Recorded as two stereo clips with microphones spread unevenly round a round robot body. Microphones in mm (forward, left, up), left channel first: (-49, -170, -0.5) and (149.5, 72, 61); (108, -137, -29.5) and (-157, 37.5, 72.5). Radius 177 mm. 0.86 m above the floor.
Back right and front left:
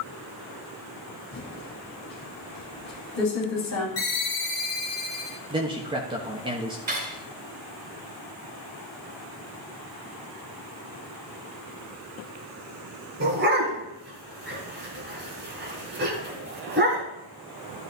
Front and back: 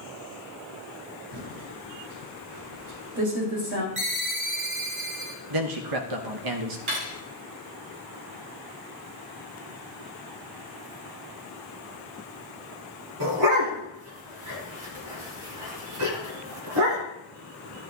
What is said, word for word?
This is the sound. Then she crept up on handles.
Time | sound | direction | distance
1.3 | typing on a keyboard | 175° left | 3.5 m
4.0 | a ringtone | straight behind | 3.5 m
5.5 | a man speaking | 130° left | 1.1 m
6.9 | cutlery clinking | 120° left | 2.5 m
13.2 | a dog barking | 110° left | 3 m